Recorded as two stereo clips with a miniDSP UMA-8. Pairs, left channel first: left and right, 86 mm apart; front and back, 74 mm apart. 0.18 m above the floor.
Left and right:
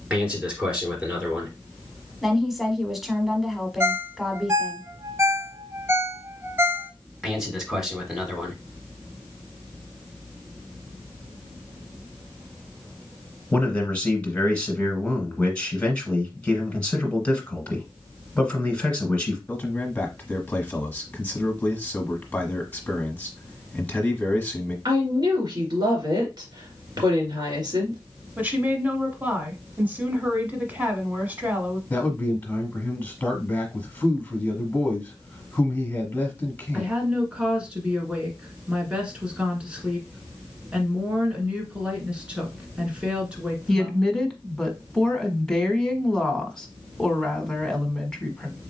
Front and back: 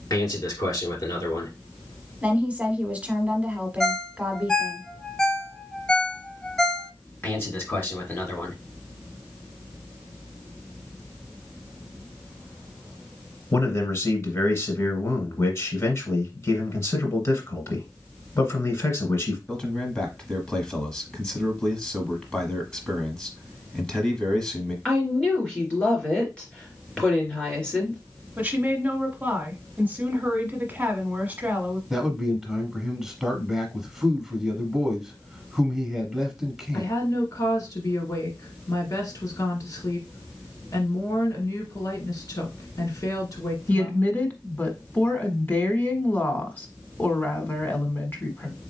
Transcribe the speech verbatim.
I answered this question with another one. Then he said he was turned unto helping. God be thanked. I answered this question with another one. One of them received a very severe wound, which eventually gave him considerable difficulty, but from the effects of which he Milton ran back to their playfellows, considerably sobered by their experience, and Teddy very soon made... I knew he'd love it, put in Hyacinth. But she made no reply, and soon hurried to the cabin where Estrella was... That would be in time for him to start back with food for the other boys, whom he had left in camp. I had no cause to be awake. My best was gone to sleep, and morn a new politeness took, and failed to wake He up. Admitted but for a varying laws, or rather elementary principles.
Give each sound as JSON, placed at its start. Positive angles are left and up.
{"t": 0.1, "sound": "a man speaking", "azimuth_deg": -15, "distance_m": 2.0}
{"t": 2.2, "sound": "a woman speaking", "azimuth_deg": -170, "distance_m": 1.1}
{"t": 3.8, "sound": "a ringtone", "azimuth_deg": -70, "distance_m": 0.5}
{"t": 7.2, "sound": "a man speaking", "azimuth_deg": -10, "distance_m": 1.5}
{"t": 13.5, "sound": "a man speaking", "azimuth_deg": 25, "distance_m": 1.4}
{"t": 19.5, "sound": "a man speaking", "azimuth_deg": 60, "distance_m": 1.3}
{"t": 24.9, "sound": "a woman speaking", "azimuth_deg": -75, "distance_m": 3.0}
{"t": 28.4, "sound": "a woman speaking", "azimuth_deg": -140, "distance_m": 1.1}
{"t": 31.9, "sound": "a man speaking", "azimuth_deg": 105, "distance_m": 1.1}
{"t": 36.7, "sound": "a woman speaking", "azimuth_deg": -15, "distance_m": 1.8}
{"t": 43.7, "sound": "a woman speaking", "azimuth_deg": 15, "distance_m": 1.0}